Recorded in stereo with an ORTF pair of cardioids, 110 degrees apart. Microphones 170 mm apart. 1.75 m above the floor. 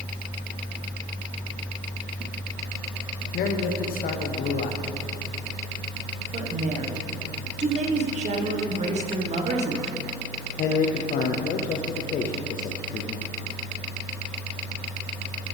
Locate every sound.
3.3 s a man speaking: 60° left, 1.2 m
6.3 s a woman speaking: 40° right, 1.7 m
10.6 s a man speaking: 55° left, 0.9 m